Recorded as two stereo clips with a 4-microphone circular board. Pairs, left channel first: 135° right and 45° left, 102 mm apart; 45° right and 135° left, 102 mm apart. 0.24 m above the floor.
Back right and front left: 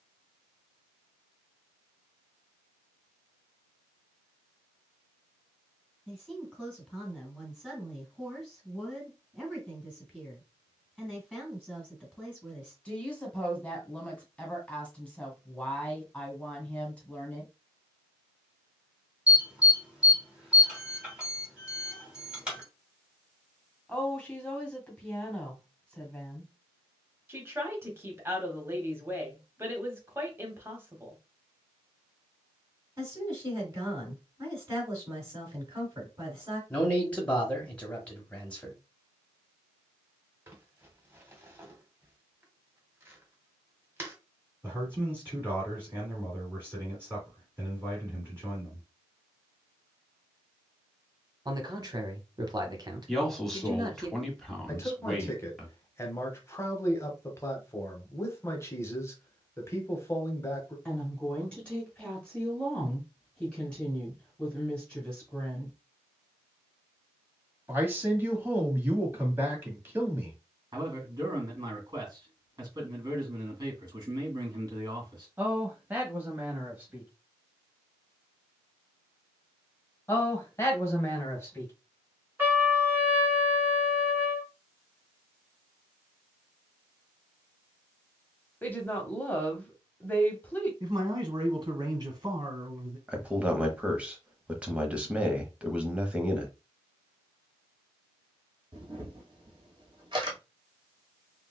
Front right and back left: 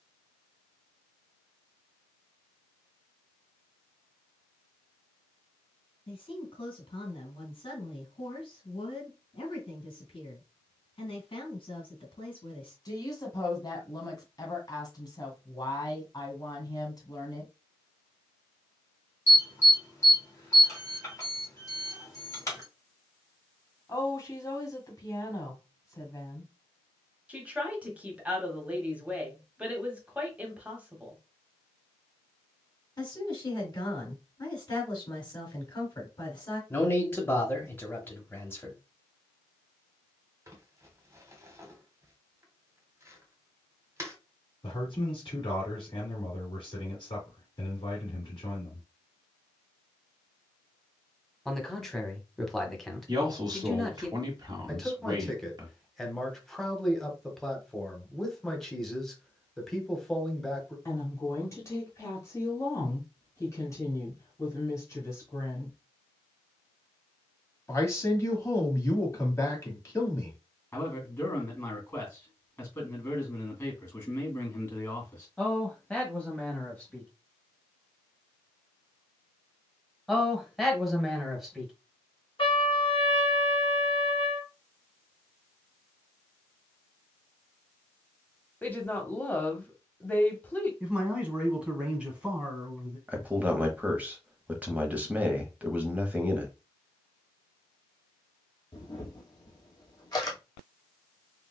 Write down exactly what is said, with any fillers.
They seemed close upon them when suddenly horse, wood, everything disappeared, and they found themselves at the place where they st- Do you suppose that Lummox ever asked himself why I want him to learn it? Oh, she's always at the piano, said Van. She tried to keep out of the lady's way, but it was quite impossible. As soon as she had gone, I established myself in comfort by the side. No need to bother, interrupted Ransford. The herdsman's two daughters and their mother were sitting at supper, and invited him to join them. On the contrary, replied the Count. He also sold twenty pounds. I took my weight. ticket and marched proudly up the platform with my cheeses, the people falling backward. And I'm going to take Patsy along, he continued with a mischievous grin. If I send you home, you will come back and kill me. However, Durham, at my request, has put an advertisement in the papers, which may bring him to the office. Oh, that was a manner of speaking. Oh, that was a manner of speaking. They did not love, they pleased. If my eyes were able to range afar over the... I pulled out my purse, but to my dismay, there was nothing in it.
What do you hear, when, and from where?
6.1 s a woman speaking: 35° right, 2.5 m
12.8 s a woman speaking: 65° right, 1.7 m
19.3 s an alarm: 30° right, 2 m
23.9 s a woman speaking: 65° right, 1.7 m
27.3 s a woman speaking: 75° left, 1.3 m
33.0 s a woman speaking: 10° right, 2.5 m
36.7 s a man speaking: 80° right, 1.0 m
40.5 s crumpling: 100° left, 1.2 m
44.6 s a man speaking: 25° right, 2 m
51.5 s a man speaking: 40° left, 1.2 m
53.1 s a man speaking: 140° left, 1.5 m
54.7 s a man speaking: 130° right, 1.1 m
60.9 s a woman speaking: 65° right, 1.5 m
67.7 s a man speaking: 10° right, 1.7 m
70.7 s a man speaking: 10° left, 2.5 m
75.4 s a man speaking: 15° left, 1.1 m
80.1 s a man speaking: 140° right, 1.6 m
82.4 s a trumpet: 25° right, 1.7 m
88.6 s a woman speaking: 90° right, 1.0 m
90.8 s a man speaking: 60° left, 1.5 m
93.1 s a man speaking: 95° left, 1.0 m
98.7 s a camera shutter: 5° left, 1.9 m